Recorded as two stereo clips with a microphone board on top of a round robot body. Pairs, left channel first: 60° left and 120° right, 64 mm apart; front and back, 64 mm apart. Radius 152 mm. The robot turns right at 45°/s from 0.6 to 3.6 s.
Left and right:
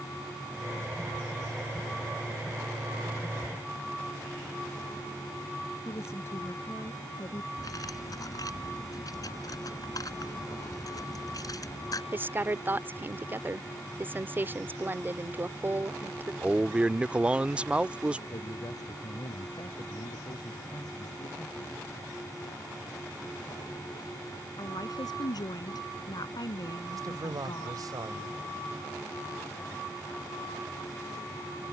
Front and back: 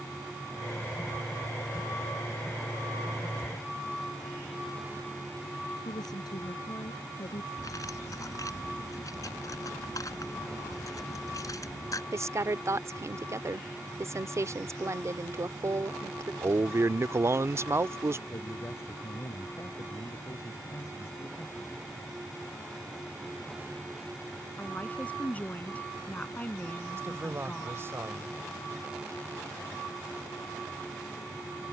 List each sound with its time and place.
5.8 s a woman speaking: 15° left
7.6 s cutlery clinking: 35° left
12.1 s a woman speaking: 165° right
16.4 s a man speaking: 175° left
18.3 s a man speaking: 45° left
24.6 s a woman speaking: 70° left
26.9 s a man speaking: 130° right